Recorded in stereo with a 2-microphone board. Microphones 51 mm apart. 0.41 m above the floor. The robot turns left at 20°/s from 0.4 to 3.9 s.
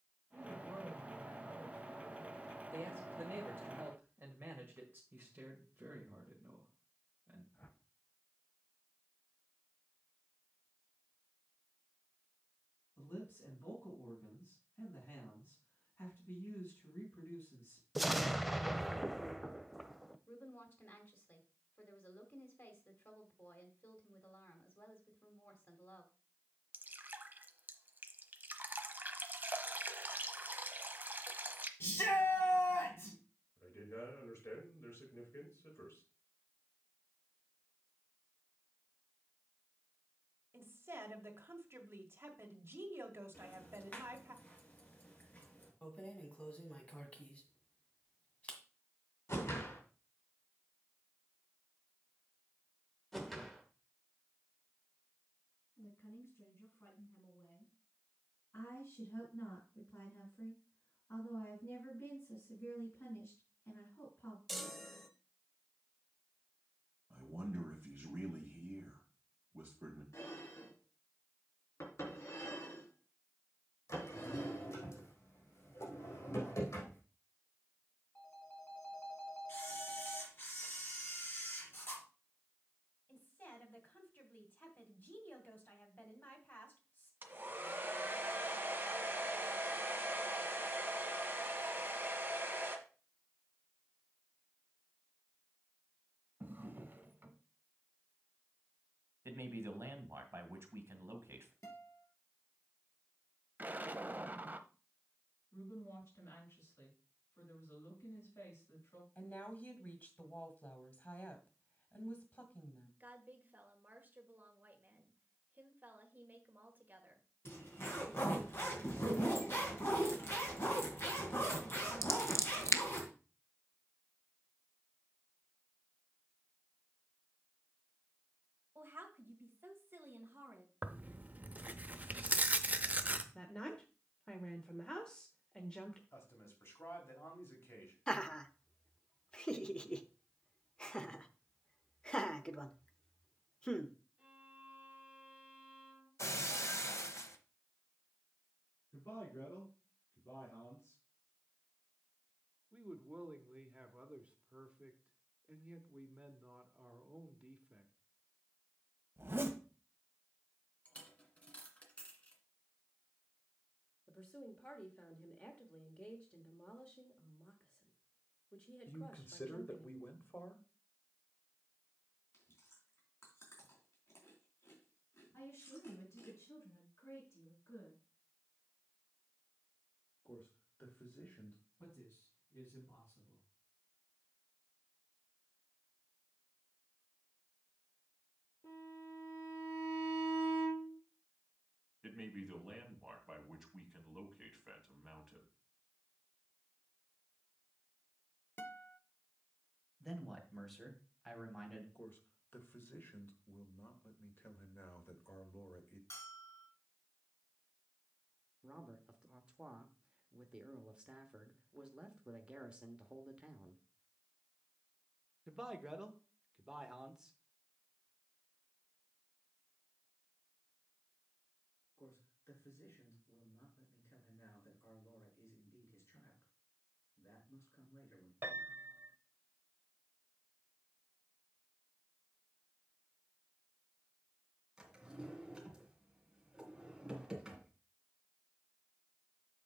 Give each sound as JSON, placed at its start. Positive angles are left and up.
{"t": 0.3, "sound": "a man speaking", "azimuth_deg": -120, "distance_m": 3.0}
{"t": 2.7, "sound": "a man speaking", "side_deg": -55, "distance_m": 1.8}
{"t": 5.1, "sound": "a man speaking", "side_deg": -30, "distance_m": 2.0}
{"t": 7.5, "sound": "a whoosh", "side_deg": 35, "distance_m": 0.6}
{"t": 13.0, "sound": "a man speaking", "side_deg": 55, "distance_m": 3.5}
{"t": 17.9, "sound": "an explosion", "side_deg": 0, "distance_m": 0.6}
{"t": 20.3, "sound": "a woman speaking", "side_deg": 50, "distance_m": 1.7}
{"t": 26.7, "sound": "dripping", "side_deg": -40, "distance_m": 0.8}
{"t": 31.8, "sound": "a shout", "side_deg": 55, "distance_m": 2.5}
{"t": 33.6, "sound": "a man speaking", "side_deg": 65, "distance_m": 4.5}
{"t": 40.5, "sound": "a woman speaking", "side_deg": -60, "distance_m": 1.7}
{"t": 43.3, "sound": "ticking", "side_deg": 35, "distance_m": 2.5}
{"t": 45.8, "sound": "keys jangling", "side_deg": 25, "distance_m": 1.8}
{"t": 49.3, "sound": "a whoosh", "side_deg": 70, "distance_m": 2.5}
{"t": 53.1, "sound": "a whoosh", "side_deg": 5, "distance_m": 1.8}
{"t": 55.8, "sound": "a woman speaking", "side_deg": 65, "distance_m": 3.5}
{"t": 58.5, "sound": "a woman speaking", "side_deg": 65, "distance_m": 4.0}
{"t": 64.5, "sound": "a chime", "side_deg": 0, "distance_m": 0.8}
{"t": 67.1, "sound": "a man speaking", "side_deg": -35, "distance_m": 2.0}
{"t": 70.1, "sound": "dishes clattering", "side_deg": 75, "distance_m": 3.5}
{"t": 73.9, "sound": "a drawer", "side_deg": 80, "distance_m": 4.0}
{"t": 78.2, "sound": "a phone ringing", "side_deg": 30, "distance_m": 2.5}
{"t": 79.5, "sound": "a camera shutter", "side_deg": 50, "distance_m": 3.5}
{"t": 83.1, "sound": "a woman speaking", "side_deg": 40, "distance_m": 2.5}
{"t": 87.2, "sound": "a hair dryer", "side_deg": -45, "distance_m": 1.6}
{"t": 96.4, "sound": "a drawer", "side_deg": -40, "distance_m": 0.9}
{"t": 99.2, "sound": "a man speaking", "side_deg": -60, "distance_m": 1.8}
{"t": 101.6, "sound": "a guitar", "side_deg": 70, "distance_m": 2.0}
{"t": 103.6, "sound": "an explosion", "side_deg": -35, "distance_m": 0.7}
{"t": 105.5, "sound": "a woman speaking", "side_deg": 75, "distance_m": 5.5}
{"t": 109.2, "sound": "a woman speaking", "side_deg": 45, "distance_m": 1.6}
{"t": 113.0, "sound": "a woman speaking", "side_deg": -40, "distance_m": 1.8}
{"t": 117.5, "sound": "a zipper", "side_deg": 55, "distance_m": 2.5}
{"t": 122.0, "sound": "scissors", "side_deg": 80, "distance_m": 1.0}
{"t": 128.8, "sound": "a woman speaking", "side_deg": -40, "distance_m": 1.9}
{"t": 130.8, "sound": "tearing paper", "side_deg": -35, "distance_m": 0.7}
{"t": 133.3, "sound": "a woman speaking", "side_deg": 15, "distance_m": 1.1}
{"t": 136.1, "sound": "a man speaking", "side_deg": 60, "distance_m": 3.0}
{"t": 138.1, "sound": "laughter", "side_deg": 20, "distance_m": 0.8}
{"t": 144.2, "sound": "a violin", "side_deg": -15, "distance_m": 3.0}
{"t": 146.2, "sound": "breaking glass", "side_deg": 75, "distance_m": 0.8}
{"t": 148.9, "sound": "a man speaking", "side_deg": 80, "distance_m": 4.0}
{"t": 152.7, "sound": "a man speaking", "side_deg": -25, "distance_m": 1.3}
{"t": 159.2, "sound": "a zipper", "side_deg": -50, "distance_m": 1.4}
{"t": 160.8, "sound": "a dropped coin", "side_deg": 25, "distance_m": 1.8}
{"t": 164.1, "sound": "a woman speaking", "side_deg": 35, "distance_m": 1.2}
{"t": 168.9, "sound": "a man speaking", "side_deg": 45, "distance_m": 1.4}
{"t": 172.3, "sound": "chewing", "side_deg": 75, "distance_m": 3.5}
{"t": 175.3, "sound": "a woman speaking", "side_deg": 75, "distance_m": 4.5}
{"t": 180.2, "sound": "a man speaking", "side_deg": 40, "distance_m": 1.6}
{"t": 181.8, "sound": "a man speaking", "side_deg": 65, "distance_m": 3.5}
{"t": 188.6, "sound": "a violin", "side_deg": 70, "distance_m": 5.0}
{"t": 192.0, "sound": "a man speaking", "side_deg": -5, "distance_m": 2.5}
{"t": 198.6, "sound": "a guitar", "side_deg": 45, "distance_m": 0.7}
{"t": 200.0, "sound": "a man speaking", "side_deg": 5, "distance_m": 2.5}
{"t": 201.9, "sound": "a man speaking", "side_deg": 50, "distance_m": 1.4}
{"t": 206.1, "sound": "a bell", "side_deg": 75, "distance_m": 4.5}
{"t": 208.6, "sound": "a man speaking", "side_deg": -20, "distance_m": 0.9}
{"t": 215.5, "sound": "a man speaking", "side_deg": -10, "distance_m": 0.9}
{"t": 222.0, "sound": "a man speaking", "side_deg": 80, "distance_m": 4.5}
{"t": 228.4, "sound": "a piano", "side_deg": -50, "distance_m": 1.4}
{"t": 234.8, "sound": "a drawer", "side_deg": -15, "distance_m": 2.0}